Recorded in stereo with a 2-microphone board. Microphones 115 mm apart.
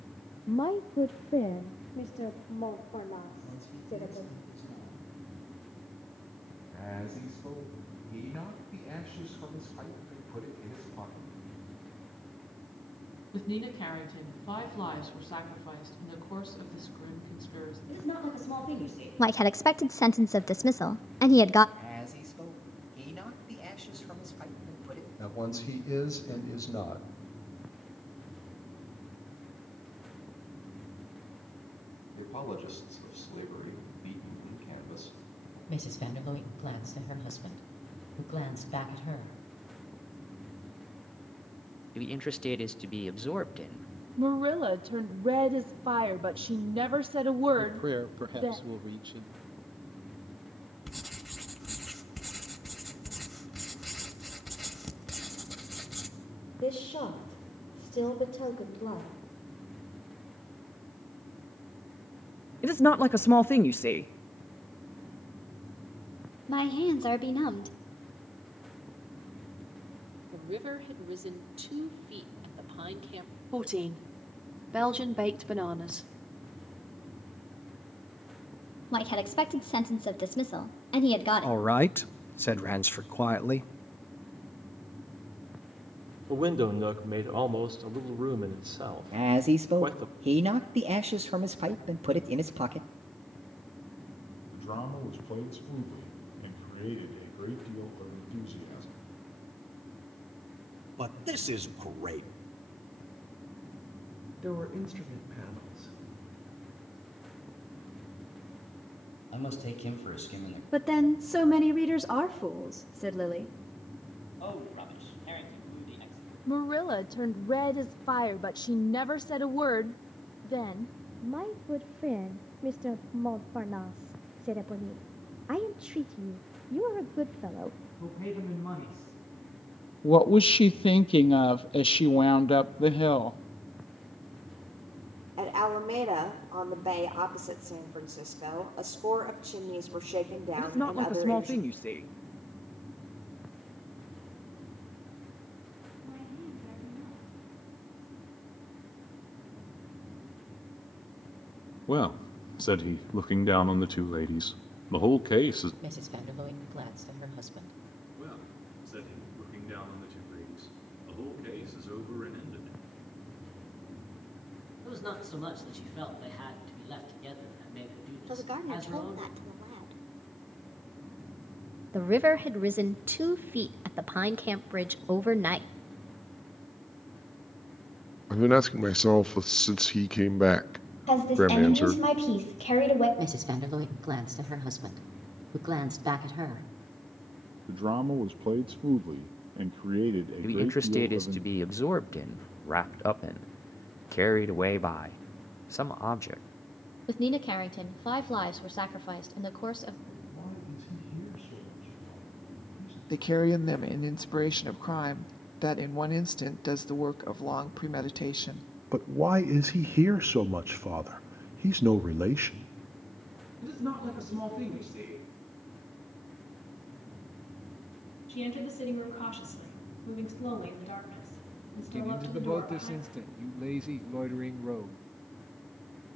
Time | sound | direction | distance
0.5 | a woman speaking | 35° left (ahead or behind) | 0.6 m
3.3 | a man speaking | 65° left (ahead or behind) | 7 m
6.7 | a man speaking | 10° left (ahead or behind) | 5 m
13.3 | a woman speaking | 45° left (ahead or behind) | 6 m
17.9 | a woman speaking | 75° left (ahead or behind) | 5 m
19.2 | a woman speaking | 30° left (ahead or behind) | 0.6 m
21.8 | a man speaking | centre (ahead or behind) | 5 m
25.2 | a man speaking | 30° left (ahead or behind) | 4 m
32.1 | a man speaking | 75° left (ahead or behind) | 6.5 m
35.7 | a woman speaking | 75° left (ahead or behind) | 5 m
42.0 | a man speaking | 5° left (ahead or behind) | 0.9 m
44.2 | a woman speaking | 50° right (ahead or behind) | 1.3 m
47.6 | a man speaking | 40° right (ahead or behind) | 0.8 m
50.9 | writing | centre (ahead or behind) | 1.5 m
56.6 | a woman speaking | 70° left (ahead or behind) | 3.5 m
62.6 | a woman speaking | 20° left (ahead or behind) | 0.7 m
66.5 | a woman speaking | 45° left (ahead or behind) | 1.8 m
70.3 | a woman speaking | 60° right (ahead or behind) | 2.5 m
73.5 | a woman speaking | 10° right (ahead or behind) | 1.5 m
78.9 | a woman speaking | 45° left (ahead or behind) | 1.6 m
81.4 | a man speaking | 20° left (ahead or behind) | 0.5 m
86.3 | a man speaking | 40° right (ahead or behind) | 1.9 m
89.1 | a man speaking | 65° right (ahead or behind) | 1.1 m
94.5 | a man speaking | 65° left (ahead or behind) | 4 m
101.0 | a man speaking | 65° right (ahead or behind) | 1.6 m
104.4 | a woman speaking | 5° right (ahead or behind) | 3.5 m
109.3 | a man speaking | 80° left | 5 m
110.7 | a woman speaking | centre (ahead or behind) | 1.3 m
114.4 | a man speaking | 85° left | 5 m
116.5 | a woman speaking | 40° left (ahead or behind) | 0.5 m
121.2 | a woman speaking | 10° right (ahead or behind) | 0.6 m
128.0 | a man speaking | 20° left (ahead or behind) | 8 m
130.0 | a woman speaking | 50° left (ahead or behind) | 0.8 m
135.4 | a woman speaking | 55° right (ahead or behind) | 1.9 m
140.6 | a woman speaking | 15° left (ahead or behind) | 0.7 m
146.0 | a woman speaking | 15° right (ahead or behind) | 7.5 m
151.9 | a man speaking | 40° left (ahead or behind) | 0.9 m
155.8 | a woman speaking | 70° right (ahead or behind) | 2.5 m
158.2 | a man speaking | 10° right (ahead or behind) | 9 m
164.8 | a man speaking | centre (ahead or behind) | 7.5 m
168.3 | a woman speaking | 60° right (ahead or behind) | 2 m
171.9 | a woman speaking | 20° right (ahead or behind) | 0.9 m
178.3 | a man speaking | 5° left (ahead or behind) | 0.5 m
181.1 | a woman speaking | 80° left | 5 m
183.2 | a woman speaking | 40° right (ahead or behind) | 2.5 m
187.7 | a man speaking | 50° right (ahead or behind) | 0.6 m
190.4 | a man speaking | 25° left (ahead or behind) | 0.6 m
197.1 | a woman speaking | 40° left (ahead or behind) | 1.5 m
200.1 | a man speaking | 80° left | 5.5 m
203.1 | a woman speaking | 40° left (ahead or behind) | 0.7 m
208.9 | a man speaking | 25° right (ahead or behind) | 0.9 m
213.6 | a woman speaking | 10° right (ahead or behind) | 8 m
218.3 | a woman speaking | 85° left | 8 m
221.9 | a man speaking | 10° right (ahead or behind) | 1.0 m